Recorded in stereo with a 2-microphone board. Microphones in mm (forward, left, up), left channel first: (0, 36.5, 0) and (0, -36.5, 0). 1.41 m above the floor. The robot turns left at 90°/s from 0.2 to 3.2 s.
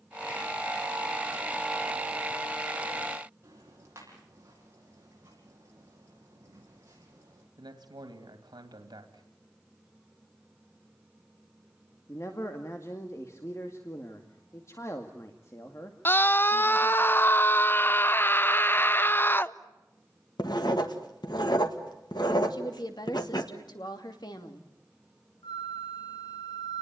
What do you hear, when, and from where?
3.4 s ticking: 35° right (ahead or behind), 8 m
7.6 s a man speaking: 80° right, 2.5 m
12.1 s a man speaking: 40° left (ahead or behind), 1.9 m
16.1 s a scream: 30° left (ahead or behind), 0.7 m
20.4 s writing: 70° left (ahead or behind), 1.9 m
22.5 s a woman speaking: 75° left (ahead or behind), 3 m
25.4 s a flute: 85° left, 2 m